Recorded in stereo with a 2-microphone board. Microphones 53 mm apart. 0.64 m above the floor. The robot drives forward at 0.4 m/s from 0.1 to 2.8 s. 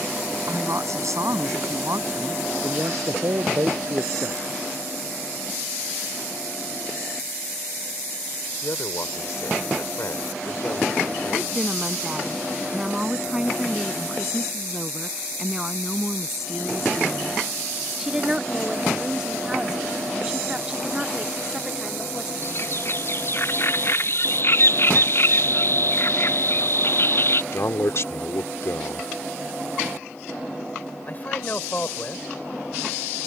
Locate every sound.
0.5 s a woman speaking: 75° right (ahead or behind); by 2.4 s 70° right (ahead or behind)
2.6 s a man speaking: 70° right (ahead or behind)
8.6 s a man speaking: 70° left (ahead or behind)
11.3 s a woman speaking: 10° right (ahead or behind)
18.0 s a woman speaking: 10° right (ahead or behind)
22.4 s a bird: 45° left (ahead or behind)
27.5 s a man speaking: 55° left (ahead or behind)
31.1 s a man speaking: 35° left (ahead or behind)